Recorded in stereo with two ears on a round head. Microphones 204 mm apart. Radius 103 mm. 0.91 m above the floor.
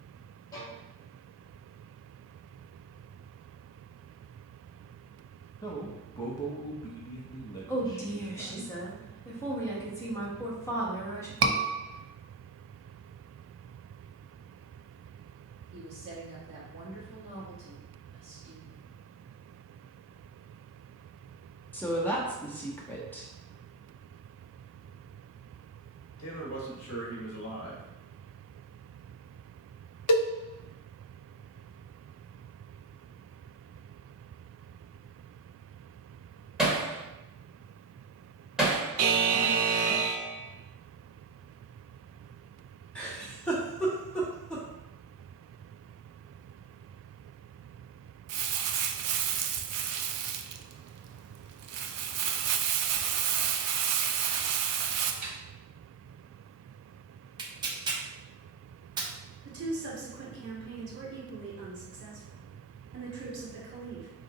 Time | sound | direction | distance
0.5 | a violin | 15° left (ahead or behind) | 1.8 m
5.6 | a man speaking | 15° left (ahead or behind) | 0.7 m
7.7 | a woman speaking | 10° left (ahead or behind) | 1.3 m
11.4 | a scream | 60° right (ahead or behind) | 1.0 m
15.7 | a woman speaking | 30° right (ahead or behind) | 1.8 m
21.7 | a woman speaking | 10° left (ahead or behind) | 0.9 m
26.2 | a man speaking | 45° left (ahead or behind) | 1.0 m
30.1 | a cowbell | 85° left | 0.6 m
36.6 | hammering | 5° right (ahead or behind) | 1.2 m
39.0 | a buzzer | 75° right (ahead or behind) | 0.8 m
43.0 | a giggle | 5° left (ahead or behind) | 1.1 m
48.3 | crumpling | 75° right (ahead or behind) | 0.5 m
55.2 | a snare drum | 35° right (ahead or behind) | 1.9 m
57.4 | tearing paper | 20° right (ahead or behind) | 0.8 m
59.5 | a woman speaking | 50° right (ahead or behind) | 1.8 m